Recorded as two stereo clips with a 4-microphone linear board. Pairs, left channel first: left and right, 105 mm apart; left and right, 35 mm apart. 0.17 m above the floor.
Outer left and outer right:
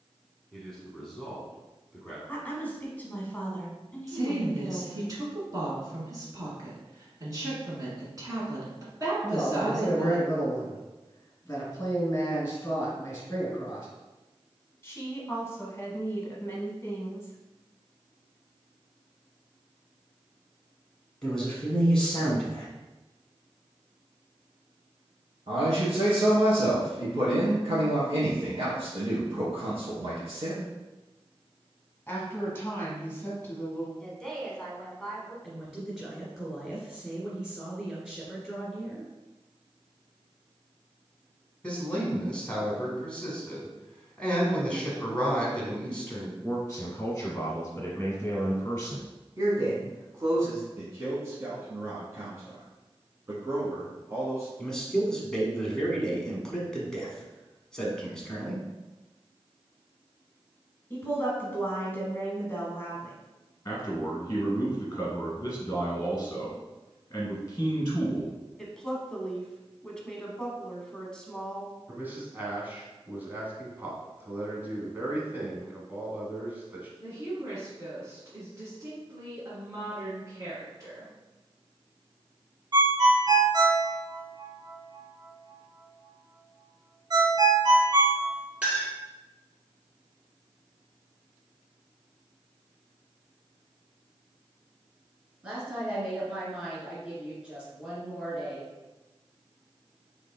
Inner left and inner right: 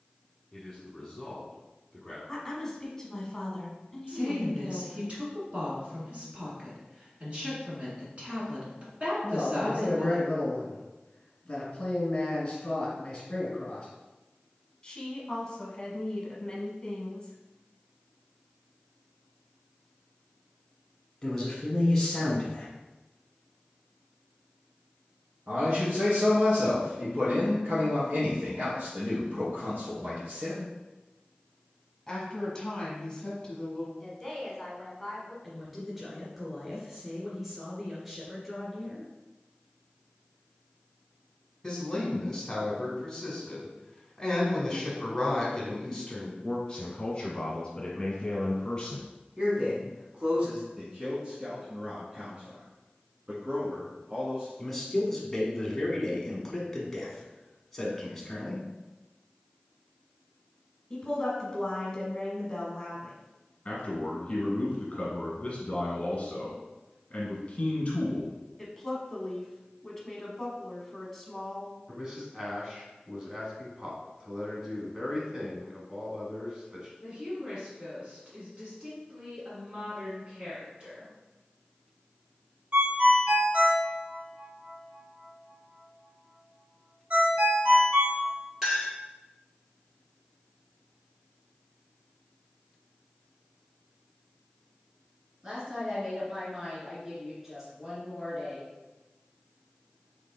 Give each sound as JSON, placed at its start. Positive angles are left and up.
{"t": 0.5, "sound": "a man speaking", "side_deg": 5, "distance_m": 1.2}
{"t": 2.3, "sound": "a woman speaking", "side_deg": 15, "distance_m": 1.0}
{"t": 4.1, "sound": "a woman speaking", "side_deg": -35, "distance_m": 1.7}
{"t": 9.2, "sound": "a man speaking", "side_deg": 25, "distance_m": 1.8}
{"t": 14.8, "sound": "a woman speaking", "side_deg": 25, "distance_m": 1.1}
{"t": 21.2, "sound": "a man speaking", "side_deg": 10, "distance_m": 1.4}
{"t": 25.5, "sound": "a man speaking", "side_deg": -60, "distance_m": 1.9}
{"t": 32.1, "sound": "a woman speaking", "side_deg": 20, "distance_m": 1.3}
{"t": 34.0, "sound": "a woman speaking", "side_deg": 5, "distance_m": 1.4}
{"t": 35.4, "sound": "a woman speaking", "side_deg": 0, "distance_m": 2.0}
{"t": 41.6, "sound": "a man speaking", "side_deg": 10, "distance_m": 1.4}
{"t": 46.4, "sound": "a man speaking", "side_deg": 20, "distance_m": 1.7}
{"t": 49.4, "sound": "a man speaking", "side_deg": -30, "distance_m": 1.7}
{"t": 50.8, "sound": "a man speaking", "side_deg": -25, "distance_m": 1.5}
{"t": 54.6, "sound": "a man speaking", "side_deg": 5, "distance_m": 1.2}
{"t": 60.9, "sound": "a woman speaking", "side_deg": 20, "distance_m": 1.2}
{"t": 63.6, "sound": "a man speaking", "side_deg": 30, "distance_m": 1.7}
{"t": 68.6, "sound": "a woman speaking", "side_deg": 10, "distance_m": 1.0}
{"t": 71.9, "sound": "a man speaking", "side_deg": -20, "distance_m": 1.3}
{"t": 77.0, "sound": "a woman speaking", "side_deg": -35, "distance_m": 1.6}
{"t": 82.7, "sound": "a ringtone", "side_deg": -45, "distance_m": 0.6}
{"t": 88.6, "sound": "a clink", "side_deg": -15, "distance_m": 2.0}
{"t": 95.4, "sound": "a woman speaking", "side_deg": -10, "distance_m": 1.8}